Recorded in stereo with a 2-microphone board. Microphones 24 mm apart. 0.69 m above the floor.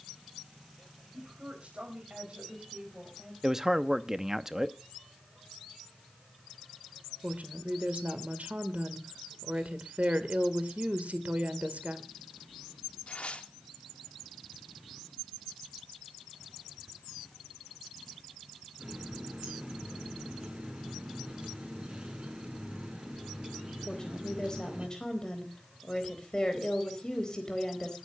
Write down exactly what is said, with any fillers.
It was hard work getting out to it. Fortunately, there's not much harm done, or it had fared ill with you, Citoyen Desgas. Fortunately, there's not much harm done, or it had fared ill with you, Citoyen Desgas.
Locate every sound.
1.1 s a woman speaking: 45° right (ahead or behind), 3.5 m
3.4 s a man speaking: 15° right (ahead or behind), 0.7 m
7.2 s a woman speaking: 75° right (ahead or behind), 1.9 m
13.1 s tearing paper: 60° left (ahead or behind), 1.7 m
18.8 s a running tap: 45° right (ahead or behind), 5 m
23.9 s a woman speaking: 30° left (ahead or behind), 4 m